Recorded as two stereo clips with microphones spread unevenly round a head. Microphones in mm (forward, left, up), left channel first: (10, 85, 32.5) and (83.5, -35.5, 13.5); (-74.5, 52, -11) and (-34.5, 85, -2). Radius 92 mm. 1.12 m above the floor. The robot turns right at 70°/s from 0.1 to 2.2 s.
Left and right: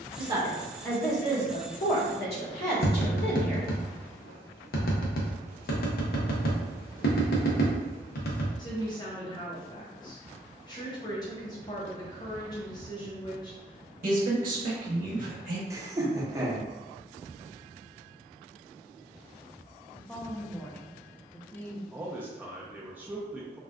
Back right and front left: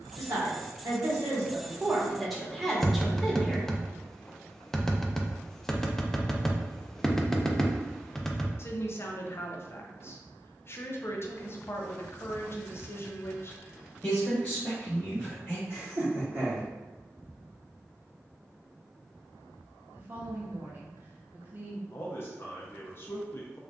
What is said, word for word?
Besides, as this is the fourth that you have had since you have been here. Sidney sounded Halifax. Truth where he took his part with a courage and decision which... He's been expecting you for it. The following morning, the... All this time, they were swiftly...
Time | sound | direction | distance
0.2 | a woman speaking | 10° right | 1.2 m
2.8 | tapping | 140° left | 0.5 m
8.6 | a woman speaking | 170° right | 0.6 m
14.0 | a man speaking | 65° right | 0.9 m
15.7 | laughter | 10° right | 0.7 m
19.9 | a woman speaking | 40° left | 0.6 m
21.9 | a man speaking | 130° right | 0.5 m